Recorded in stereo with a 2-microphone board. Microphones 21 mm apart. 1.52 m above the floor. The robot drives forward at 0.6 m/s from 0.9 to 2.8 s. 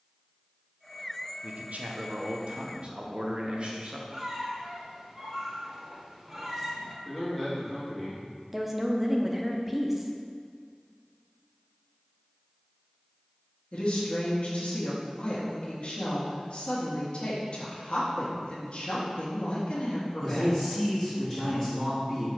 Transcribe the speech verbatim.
We can chat over old times. I'll order an extra sauce. We learned that in company. There was no living with her in peace. It is strange to see a quiet looking shell suddenly take to hopping and jumping like an As it acrobat. seized the giant's long beak,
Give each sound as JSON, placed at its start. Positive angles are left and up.
{"t": 1.4, "sound": "a man speaking", "side_deg": -85, "distance_m": 0.8}
{"t": 4.1, "sound": "a squeak", "side_deg": -20, "distance_m": 1.2}
{"t": 7.0, "sound": "a man speaking", "side_deg": 5, "distance_m": 2.5}
{"t": 8.5, "sound": "a woman speaking", "side_deg": -5, "distance_m": 0.9}
{"t": 13.7, "sound": "a woman speaking", "side_deg": 50, "distance_m": 1.4}
{"t": 20.2, "sound": "a man speaking", "side_deg": 10, "distance_m": 2.0}